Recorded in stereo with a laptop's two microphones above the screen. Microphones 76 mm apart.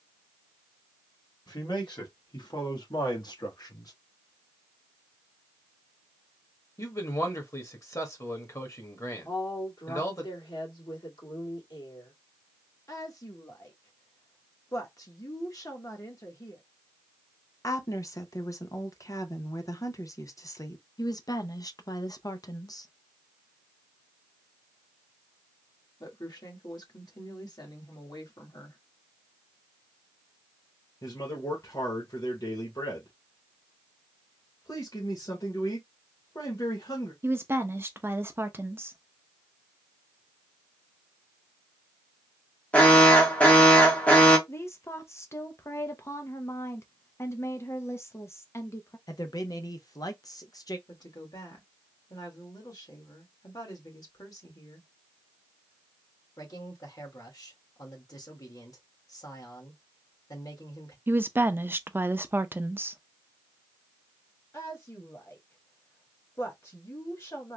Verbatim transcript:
If he makes it, he follows my instructions. You've been wonderfully successful in coaching Grant. All dropped all the... their heads with a gloomy air. As you like, but you shall not enter here. Abner said there was an old cabin where the hunters used to sleep. He was banished by the Spartans. But Grushenka was continually sending him away from her. His mother worked hard for their daily bread. Please give me something to eat, for I am very hungry. He was banished by the Spartans. These thoughts still preyed upon her mind and made her listless and depressed. Had there been any flights exchanged to go back, when I was a little shaver, about as big as Percy here. Breaking the hairbrush on the disobedient Scion, then making him... He was banished by the Spartans. As you like, but you shall not...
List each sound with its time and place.
1.5 s a man speaking: 80° left, 2 m; by 3.9 s 55° left (ahead or behind), 1.1 m
6.8 s a man speaking: 45° left (ahead or behind), 1.5 m
9.2 s a woman speaking: 70° left (ahead or behind), 2 m
12.9 s a woman speaking: 50° left (ahead or behind), 1.3 m
17.6 s a woman speaking: 45° left (ahead or behind), 0.7 m
21.0 s a woman speaking: 55° left (ahead or behind), 0.6 m
26.0 s a woman speaking: 65° left (ahead or behind), 1.5 m
31.0 s a man speaking: 55° left (ahead or behind), 1.2 m
37.2 s a woman speaking: 30° right (ahead or behind), 0.6 m
42.7 s an alarm: 20° left (ahead or behind), 1.2 m
44.5 s a woman speaking: 35° left (ahead or behind), 0.6 m
49.1 s a man speaking: 55° left (ahead or behind), 0.6 m
50.9 s a woman speaking: 60° left (ahead or behind), 1.9 m
56.4 s a man speaking: 55° left (ahead or behind), 1.7 m
61.1 s a woman speaking: 30° right (ahead or behind), 0.5 m
64.5 s a woman speaking: 50° left (ahead or behind), 1.7 m